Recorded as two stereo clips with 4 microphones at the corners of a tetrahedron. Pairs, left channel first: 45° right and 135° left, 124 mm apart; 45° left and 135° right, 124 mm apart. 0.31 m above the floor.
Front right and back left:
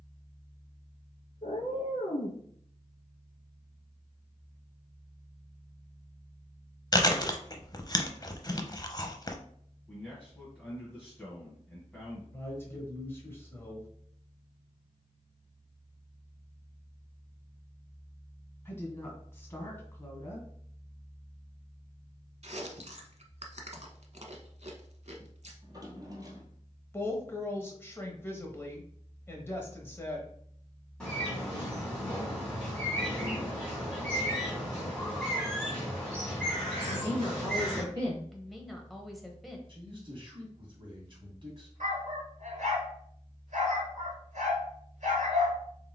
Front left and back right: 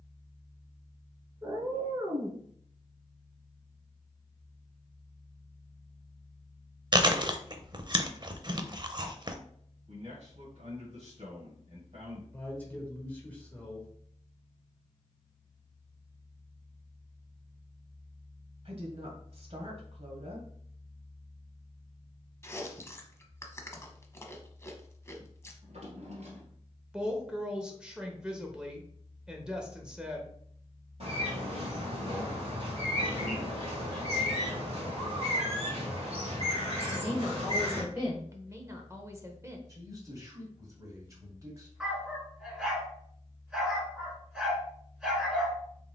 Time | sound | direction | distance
1.4 | a cat meowing | 70° right | 1.1 m
6.9 | chewing | 90° right | 0.6 m
9.9 | a man speaking | 120° right | 1.9 m
12.3 | a man speaking | 10° right | 1.3 m
18.6 | a woman speaking | 110° right | 1.7 m
22.4 | chewing | 115° left | 0.8 m
25.6 | a drawer | 165° right | 1.8 m
26.9 | a woman speaking | 65° right | 1.0 m
31.0 | a bird | 125° right | 2.5 m
36.8 | a woman speaking | 170° left | 2.0 m
38.3 | a woman speaking | 135° right | 0.9 m
39.7 | a man speaking | 170° left | 2 m
41.8 | a dog barking | 140° left | 1.6 m